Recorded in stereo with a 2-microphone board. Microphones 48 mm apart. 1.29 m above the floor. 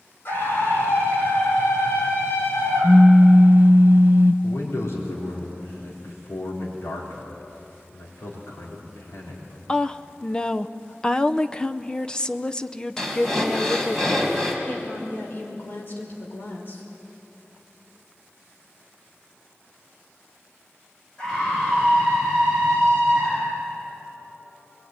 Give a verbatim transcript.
The windows of the room before me darkened, and I felt a kind of panic. Oh, no. I only come here to solicit you to give me a little help. He had not yet even glanced into the glass.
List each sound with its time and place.
0.2 s a scream: 50° left (ahead or behind), 7 m; by 3.1 s 60° left (ahead or behind), 8.5 m
2.8 s a pop: 40° right (ahead or behind), 0.5 m
4.4 s a man speaking: 75° left (ahead or behind), 4.5 m
9.7 s a woman speaking: 15° left (ahead or behind), 0.7 m
13.0 s breathing: 5° left (ahead or behind), 4 m
14.7 s a woman speaking: 40° left (ahead or behind), 5.5 m
21.2 s a scream: 20° left (ahead or behind), 7 m